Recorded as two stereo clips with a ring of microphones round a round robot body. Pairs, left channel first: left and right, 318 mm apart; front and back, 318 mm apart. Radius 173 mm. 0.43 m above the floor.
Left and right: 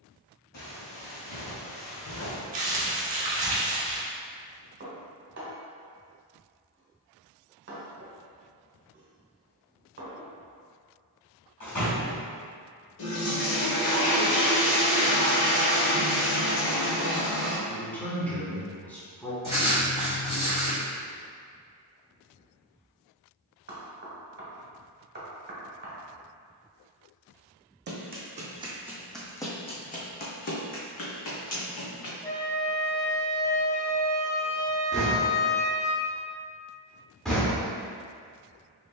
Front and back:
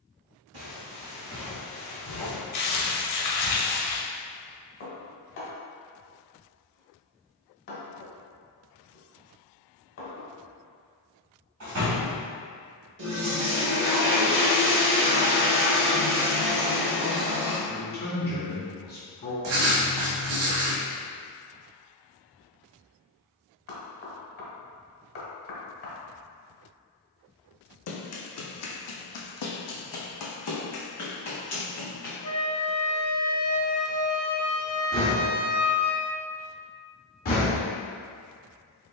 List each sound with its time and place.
0.5 s footsteps: 135° left, 1.5 m; by 2.4 s 45° left, 2 m
2.5 s crumpling: 25° right, 1.4 m
4.8 s dishes clattering: 40° right, 1.3 m
11.6 s a door slam: 145° left, 1.9 m
13.0 s a toilet flushing: 130° left, 1.0 m
17.7 s a man speaking: 10° left, 1.3 m
19.4 s writing: 165° left, 1.2 m
23.7 s knocking: 35° right, 1.4 m
27.9 s running footsteps: 35° right, 1.1 m; by 32.1 s 60° left, 1.8 m
32.2 s a flute: 15° left, 1.4 m
34.9 s knocking: 5° left, 1.1 m